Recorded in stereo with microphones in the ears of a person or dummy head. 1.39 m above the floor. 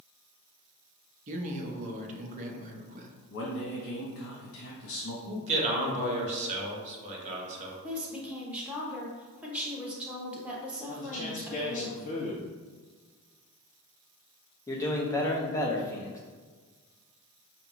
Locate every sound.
1.3 s a man speaking: 40° right (ahead or behind), 0.6 m
3.3 s a man speaking: 65° left (ahead or behind), 1.2 m
5.2 s a man speaking: 40° right (ahead or behind), 0.9 m
7.8 s a woman speaking: 5° right (ahead or behind), 1.0 m
10.9 s a man speaking: 35° left (ahead or behind), 0.5 m
14.7 s a man speaking: 15° left (ahead or behind), 0.6 m